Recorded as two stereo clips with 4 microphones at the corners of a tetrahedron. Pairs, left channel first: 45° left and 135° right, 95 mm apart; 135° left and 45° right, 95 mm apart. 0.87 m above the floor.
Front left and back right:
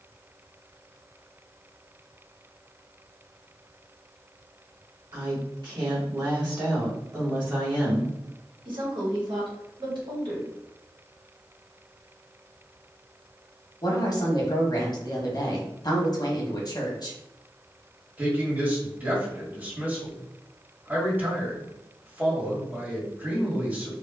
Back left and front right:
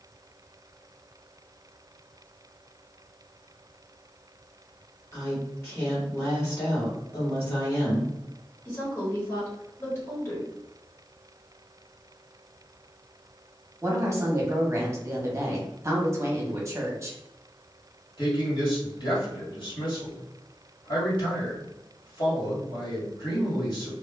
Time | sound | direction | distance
5.1 | a woman speaking | 165° right | 1.4 m
8.7 | a woman speaking | 165° right | 1.5 m
13.8 | a woman speaking | 10° left | 0.8 m
18.2 | a man speaking | 155° left | 1.4 m